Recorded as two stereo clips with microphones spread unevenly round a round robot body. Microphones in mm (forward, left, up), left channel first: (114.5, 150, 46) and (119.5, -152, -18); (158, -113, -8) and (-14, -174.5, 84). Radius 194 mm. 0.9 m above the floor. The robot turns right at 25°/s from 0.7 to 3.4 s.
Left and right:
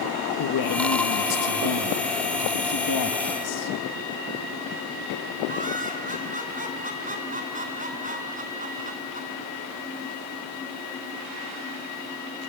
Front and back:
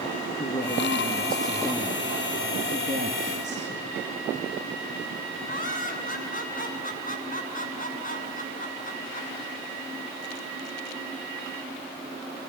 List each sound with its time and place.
0.4 s a man speaking: 75° left, 1.5 m; by 3.8 s 140° left, 1.5 m
5.5 s laughter: 25° right, 8.5 m